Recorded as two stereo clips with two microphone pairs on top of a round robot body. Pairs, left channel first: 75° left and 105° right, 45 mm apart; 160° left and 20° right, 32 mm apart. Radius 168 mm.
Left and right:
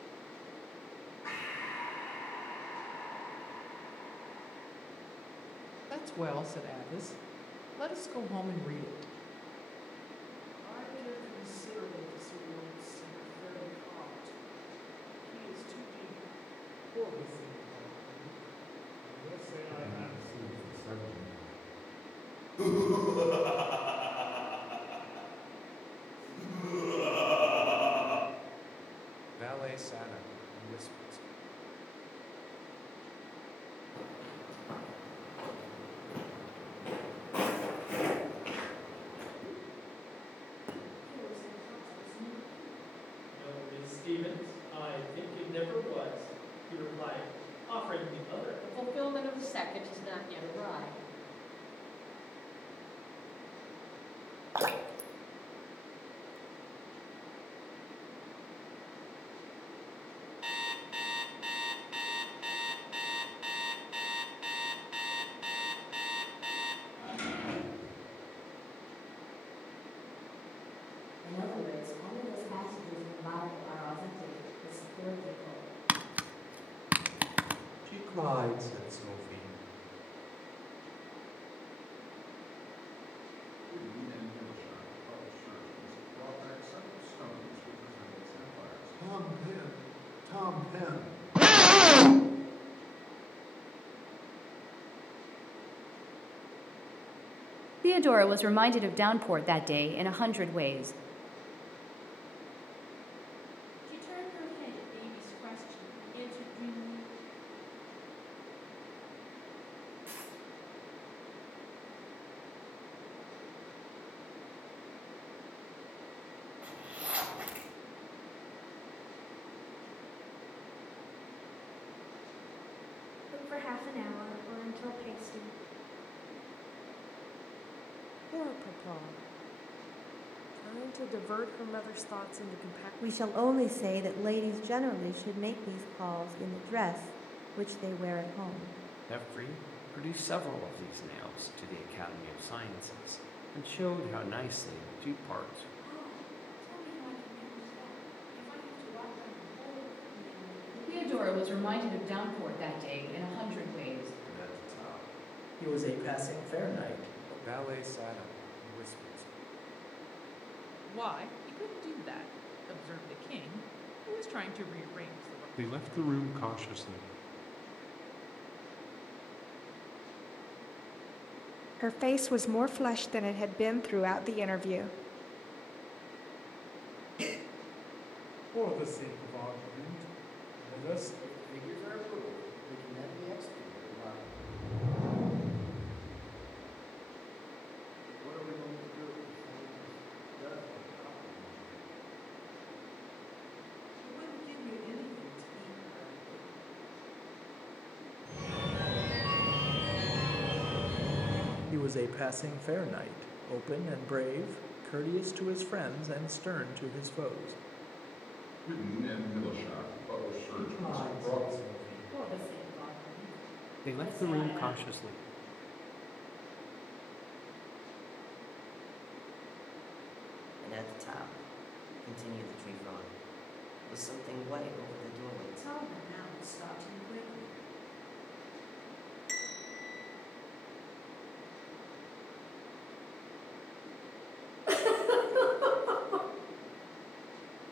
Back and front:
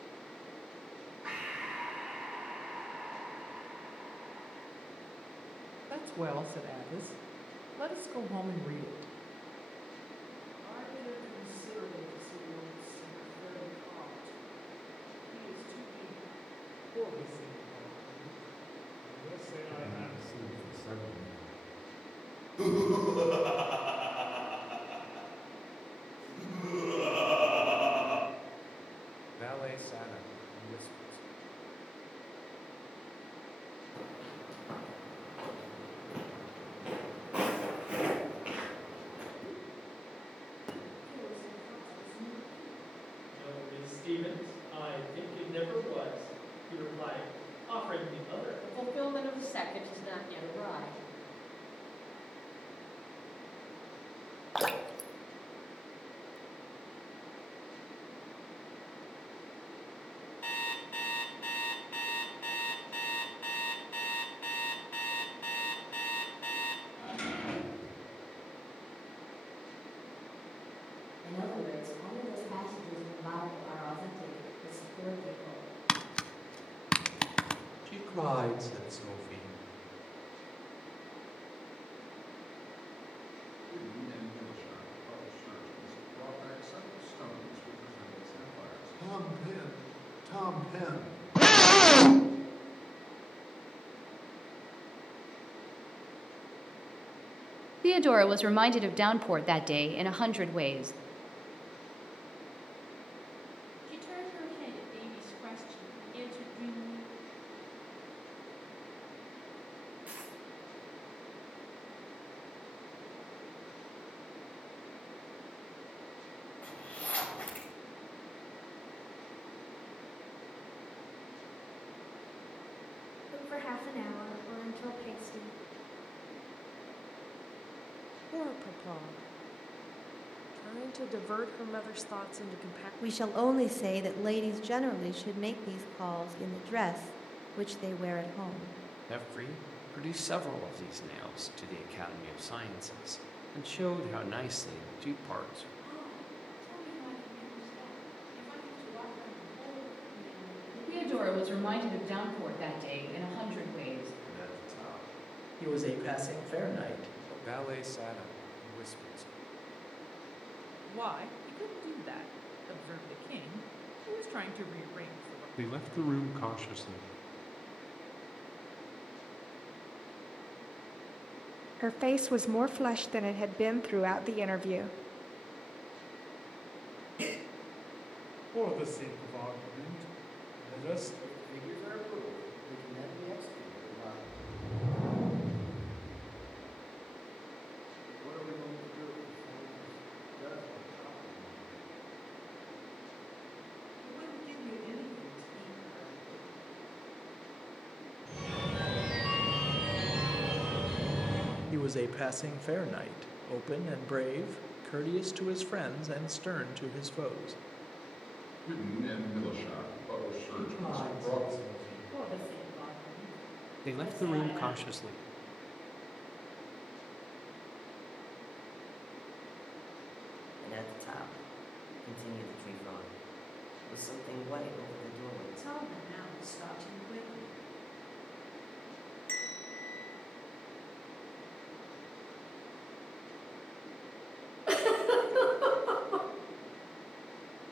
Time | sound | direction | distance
1.2 | breathing | 40° left | 1.0 m
5.9 | a woman speaking | 5° right | 0.9 m
10.6 | a woman speaking | 15° right | 2.5 m
16.9 | a woman speaking | 95° right | 2 m
19.7 | a man speaking | 140° right | 2 m
22.6 | laughter | 50° left | 4.5 m
29.4 | a man speaking | 175° left | 1.3 m
33.9 | footsteps | 65° left | 5 m
39.4 | a pop | 115° right | 2 m
40.9 | a woman speaking | 5° left | 3.5 m
43.3 | a woman speaking | 35° left | 5.5 m
48.6 | a woman speaking | 130° left | 2.5 m
54.5 | dripping | 110° right | 0.7 m
60.4 | an alarm clock | 175° right | 1.1 m
67.0 | a drawer | 110° left | 3.5 m
71.2 | a woman speaking | 85° left | 4.5 m
75.9 | tapping | 150° right | 0.6 m
77.9 | a man speaking | 105° right | 2 m
83.7 | a man speaking | 90° right | 2.5 m
89.0 | a man speaking | 110° right | 3 m
91.3 | a scream | 150° right | 0.6 m
97.8 | a woman speaking | 75° right | 0.5 m
103.9 | a woman speaking | 45° left | 1.8 m
110.1 | a dropped coin | 60° right | 0.6 m
116.6 | a zipper | 165° right | 1.9 m
123.3 | a woman speaking | 170° right | 1.8 m
128.3 | a woman speaking | 85° left | 0.7 m
133.0 | a woman speaking | 110° right | 0.7 m
139.1 | a man speaking | 55° left | 1.0 m
145.8 | a woman speaking | 45° left | 6 m
150.9 | a woman speaking | 40° right | 2.0 m
154.2 | a man speaking | 45° left | 3 m
155.6 | a man speaking | 50° left | 2 m
157.4 | a man speaking | 115° right | 1.1 m
160.9 | a woman speaking | 30° right | 0.8 m
165.6 | a man speaking | 170° right | 0.8 m
171.8 | a woman speaking | 5° left | 0.6 m
177.2 | a gasp | 40° right | 1.1 m
178.5 | a woman speaking | 80° left | 1.4 m
181.2 | a man speaking | 30° right | 3 m
184.2 | a whoosh | 135° right | 2 m
188.1 | a man speaking | 45° right | 2.5 m
194.0 | a woman speaking | 35° left | 6 m
198.2 | a phone ringing | 90° right | 2.5 m
201.7 | a man speaking | 95° right | 0.7 m
208.7 | a man speaking | 115° left | 4 m
210.5 | a man speaking | 70° left | 5.5 m
212.1 | a woman speaking | 65° right | 2.5 m
213.8 | a man speaking | 65° left | 0.9 m
220.6 | a man speaking | straight behind | 1.7 m
225.6 | a woman speaking | 100° left | 2.5 m
229.3 | a bell | 160° left | 1.6 m
234.7 | a giggle | 80° right | 1.3 m